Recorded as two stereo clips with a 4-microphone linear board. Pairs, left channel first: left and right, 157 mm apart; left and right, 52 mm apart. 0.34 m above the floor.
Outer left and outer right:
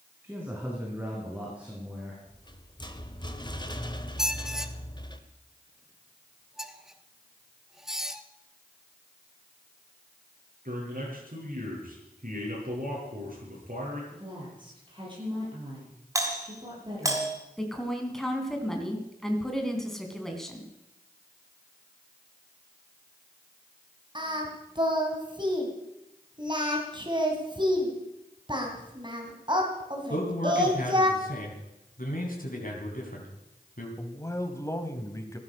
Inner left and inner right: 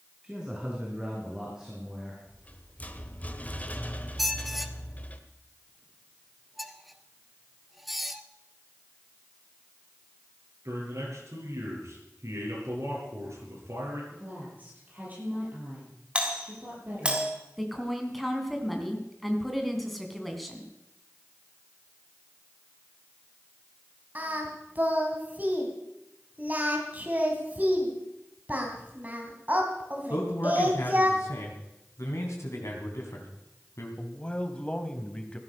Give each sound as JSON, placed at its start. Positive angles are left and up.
{"t": 0.2, "sound": "a man speaking", "side_deg": -15, "distance_m": 3.0}
{"t": 2.3, "sound": "a rattle", "side_deg": 30, "distance_m": 1.2}
{"t": 4.2, "sound": "a squeak", "side_deg": -5, "distance_m": 0.9}
{"t": 10.7, "sound": "a man speaking", "side_deg": -65, "distance_m": 7.0}
{"t": 14.1, "sound": "a woman speaking", "side_deg": -30, "distance_m": 8.0}
{"t": 16.1, "sound": "a doorbell", "side_deg": -20, "distance_m": 3.5}
{"t": 17.6, "sound": "a woman speaking", "side_deg": 0, "distance_m": 3.0}
{"t": 24.1, "sound": "singing", "side_deg": -30, "distance_m": 3.0}
{"t": 30.1, "sound": "a man speaking", "side_deg": 60, "distance_m": 3.0}
{"t": 34.0, "sound": "a man speaking", "side_deg": 20, "distance_m": 2.0}